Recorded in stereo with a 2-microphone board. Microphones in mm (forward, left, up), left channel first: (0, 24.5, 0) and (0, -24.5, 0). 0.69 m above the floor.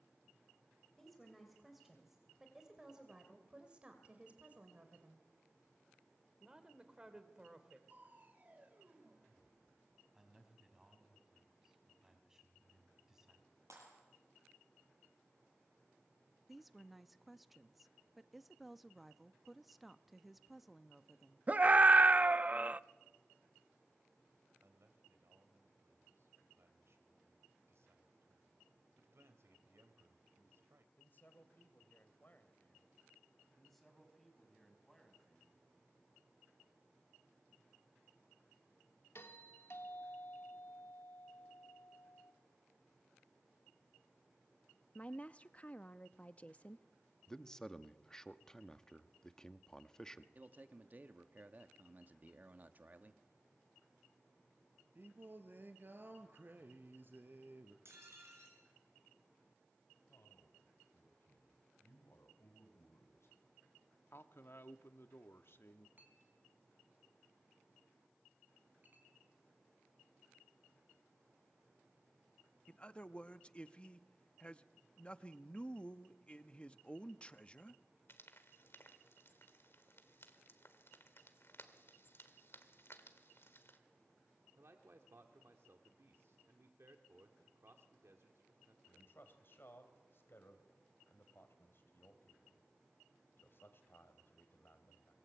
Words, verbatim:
These were nice questions, but Isabel's arrival put a stop to his puzzling over them. Not in the crowded thoroughfare. I never did all the things I should have decided. These were nice questions, but Isabel's arrival put a stop to his puzzling over them. I left it all the things I should have decided. Glancing at the Emperor, he was frightened. Been several people here inquiring for you. Been several people here inquiring for you. My master Chiron, replied Jason. Then suddenly, a short time after, they came upon a fisherman. It'll take him a day to repair that, commented the aeronaut dryly. People think I'm crazy. You are overworked. How can I open the door, Sing? In other words, if he has nothing new in his own treasure. I likewise bought for myself a beast, and we fared forth across the desert. We entrust the shard, scarab, and the parchments to your keeping, till such time as we can land them back.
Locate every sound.
1.0 s a woman speaking: 5° left (ahead or behind), 3 m; by 5.3 s 35° right (ahead or behind), 3 m
6.4 s a woman speaking: 20° right (ahead or behind), 2.5 m
7.9 s crushing: 35° right (ahead or behind), 3.5 m
10.1 s a man speaking: 10° right (ahead or behind), 4 m
13.7 s breaking glass: 85° right, 10 m
16.5 s a woman speaking: 5° right (ahead or behind), 0.7 m
21.5 s a scream: 35° right (ahead or behind), 0.5 m
24.6 s a man speaking: 65° right (ahead or behind), 3.5 m
31.0 s a man speaking: 40° left (ahead or behind), 2.5 m
33.5 s a man speaking: 5° left (ahead or behind), 4.5 m
39.1 s a doorbell: 60° left (ahead or behind), 2 m
45.0 s a woman speaking: 25° left (ahead or behind), 0.5 m
47.3 s a man speaking: 10° left (ahead or behind), 0.9 m
50.4 s a man speaking: 40° right (ahead or behind), 1.1 m
55.0 s singing: 45° right (ahead or behind), 2.5 m
57.9 s dishes clattering: 65° right (ahead or behind), 5.5 m
60.1 s a man speaking: 65° left (ahead or behind), 5 m
64.1 s a man speaking: 55° left (ahead or behind), 1.2 m
66.0 s a clink: 40° right (ahead or behind), 4 m
72.7 s a man speaking: 20° left (ahead or behind), 0.7 m
78.1 s frying: 55° left (ahead or behind), 1.9 m
84.6 s a man speaking: 65° right (ahead or behind), 1.6 m
88.9 s a man speaking: 50° left (ahead or behind), 3 m